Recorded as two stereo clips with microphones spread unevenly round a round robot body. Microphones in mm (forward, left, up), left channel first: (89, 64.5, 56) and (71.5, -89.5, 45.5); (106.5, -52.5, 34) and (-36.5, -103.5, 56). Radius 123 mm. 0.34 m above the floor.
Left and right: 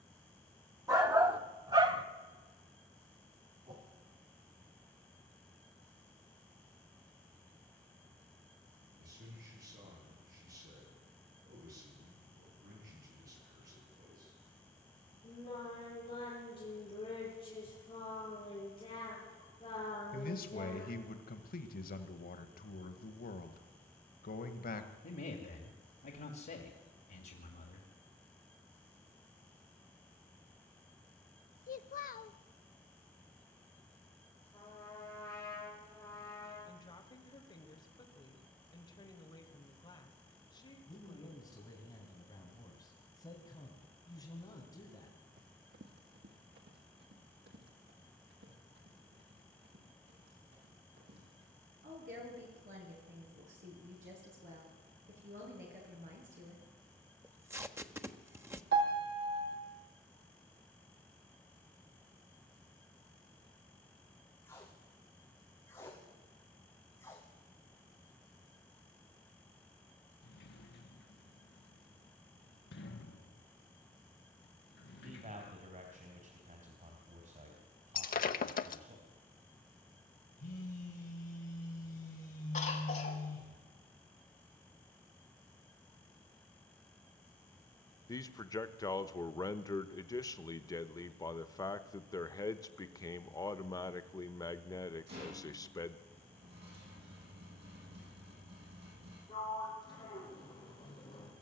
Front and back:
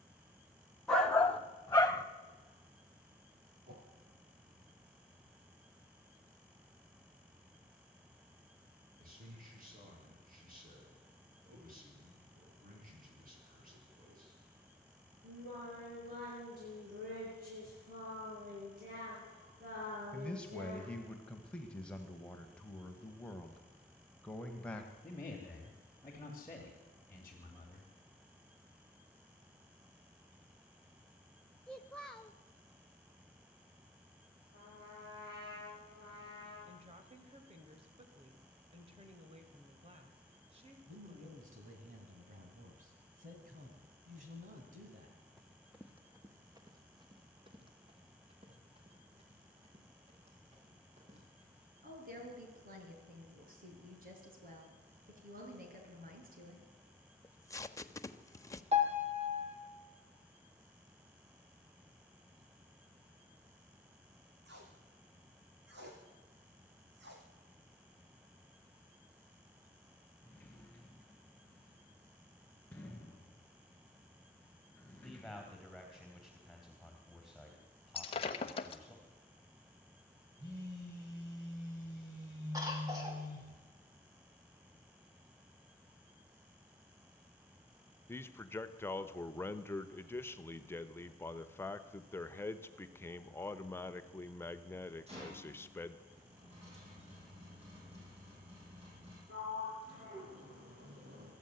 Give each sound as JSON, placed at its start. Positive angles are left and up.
{"t": 0.9, "sound": "a shout", "azimuth_deg": -55, "distance_m": 1.5}
{"t": 3.7, "sound": "a whoosh", "azimuth_deg": -155, "distance_m": 4.0}
{"t": 9.0, "sound": "a man speaking", "azimuth_deg": -135, "distance_m": 9.5}
{"t": 15.2, "sound": "singing", "azimuth_deg": 150, "distance_m": 8.0}
{"t": 20.1, "sound": "a man speaking", "azimuth_deg": 100, "distance_m": 1.6}
{"t": 25.0, "sound": "a man speaking", "azimuth_deg": 90, "distance_m": 2.5}
{"t": 31.7, "sound": "a child speaking", "azimuth_deg": 100, "distance_m": 0.7}
{"t": 34.5, "sound": "a trumpet", "azimuth_deg": 170, "distance_m": 7.0}
{"t": 36.7, "sound": "a woman speaking", "azimuth_deg": 145, "distance_m": 2.0}
{"t": 40.9, "sound": "a man speaking", "azimuth_deg": 155, "distance_m": 2.5}
{"t": 45.4, "sound": "running footsteps", "azimuth_deg": -65, "distance_m": 1.9}
{"t": 51.8, "sound": "a woman speaking", "azimuth_deg": -135, "distance_m": 5.5}
{"t": 57.2, "sound": "tape being pulled", "azimuth_deg": -35, "distance_m": 1.2}
{"t": 58.7, "sound": "a piano", "azimuth_deg": -115, "distance_m": 3.0}
{"t": 64.5, "sound": "tape being pulled", "azimuth_deg": 165, "distance_m": 3.0}
{"t": 70.2, "sound": "a sliding door", "azimuth_deg": 105, "distance_m": 1.4}
{"t": 75.0, "sound": "a man speaking", "azimuth_deg": -70, "distance_m": 3.5}
{"t": 78.0, "sound": "breaking glass", "azimuth_deg": 65, "distance_m": 1.1}
{"t": 80.4, "sound": "a phone buzzing", "azimuth_deg": 130, "distance_m": 8.0}
{"t": 82.5, "sound": "a cough", "azimuth_deg": 125, "distance_m": 3.0}
{"t": 88.1, "sound": "a man speaking", "azimuth_deg": 40, "distance_m": 1.0}
{"t": 95.1, "sound": "a rattle", "azimuth_deg": -110, "distance_m": 8.5}
{"t": 99.3, "sound": "a sliding door", "azimuth_deg": 155, "distance_m": 7.0}